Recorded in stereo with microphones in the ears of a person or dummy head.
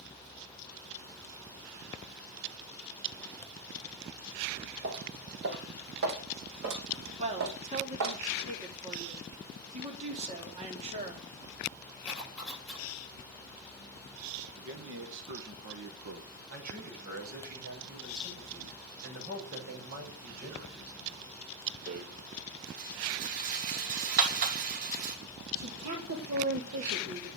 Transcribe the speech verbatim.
Well, tell the Duke to keep it for you. He would do so, I am sure. When the excursion party approached, I treated her as if she had human sympathy, in the hope that they might be generous. She kept the foreign physically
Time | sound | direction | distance
4.8 | footsteps | 50° right (ahead or behind) | 3 m
7.2 | a man speaking | 35° right (ahead or behind) | 4 m
12.0 | a zipper | centre (ahead or behind) | 9 m
14.6 | a man speaking | 65° right (ahead or behind) | 2 m
16.5 | a man speaking | 45° right (ahead or behind) | 7.5 m
21.9 | a rattle | 45° right (ahead or behind) | 3 m
25.6 | a woman speaking | 70° right (ahead or behind) | 4 m